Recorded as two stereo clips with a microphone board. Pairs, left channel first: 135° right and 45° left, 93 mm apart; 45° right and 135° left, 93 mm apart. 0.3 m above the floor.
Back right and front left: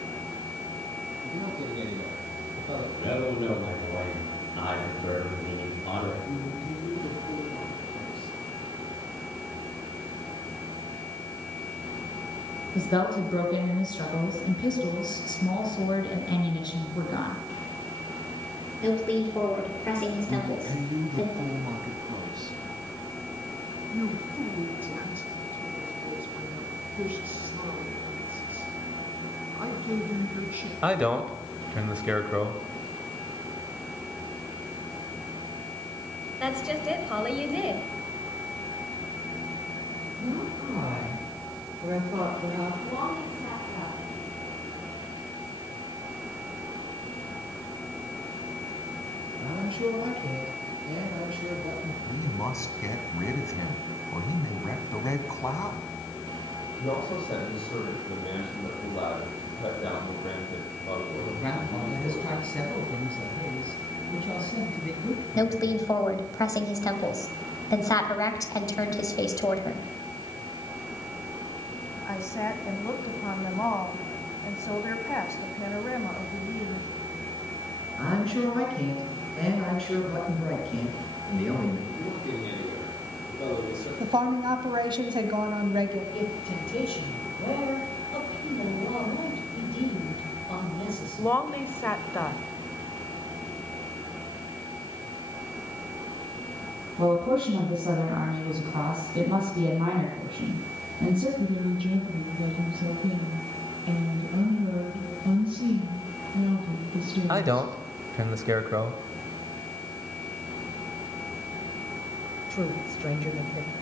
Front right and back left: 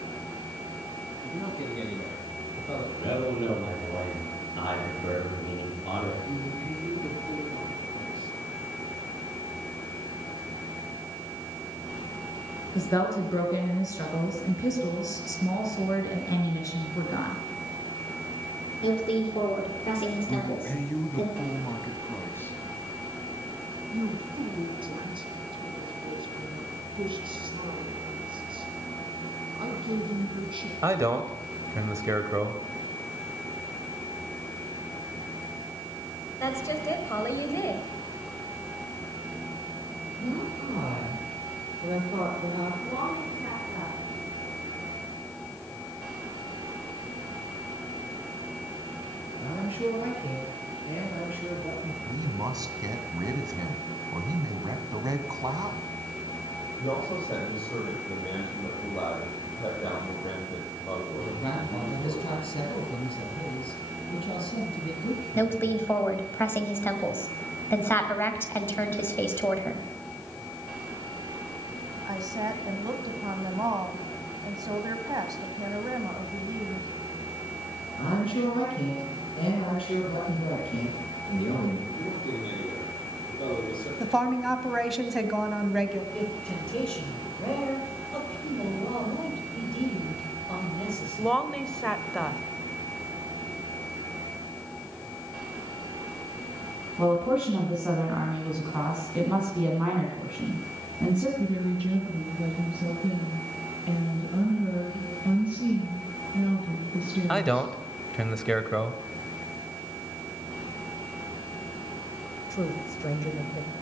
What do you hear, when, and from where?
1.2 s a man speaking: 45° left, 2.5 m; by 2.9 s 20° left, 2.5 m
3.0 s a man speaking: 90° right, 6.5 m
6.2 s a man speaking: 120° right, 6.5 m
12.8 s a woman speaking: 95° right, 4 m
18.8 s a woman speaking: 65° right, 5 m
20.3 s a man speaking: 15° left, 1.8 m
23.9 s a woman speaking: 115° left, 3.5 m
30.8 s a man speaking: 110° left, 1.5 m
36.4 s a woman speaking: 30° right, 1.6 m
40.2 s a woman speaking: 100° left, 5.5 m
42.8 s a woman speaking: 115° right, 6 m
49.4 s a man speaking: 65° left, 5 m
52.1 s a man speaking: 175° left, 1.9 m
56.8 s a man speaking: 115° right, 9.5 m
61.2 s a man speaking: 60° right, 5 m
65.3 s a woman speaking: 100° right, 1.6 m
72.0 s a woman speaking: 170° left, 1.5 m
78.0 s a man speaking: 55° right, 3.5 m
81.9 s a man speaking: 80° right, 7 m
84.0 s a woman speaking: 45° left, 1.6 m
86.1 s a man speaking: 120° right, 7.5 m
91.2 s a woman speaking: 120° right, 0.9 m
97.0 s a woman speaking: 55° left, 2.5 m
101.4 s a woman speaking: 60° left, 6 m
107.3 s a man speaking: 40° left, 1.2 m
112.5 s a woman speaking: 55° right, 1.1 m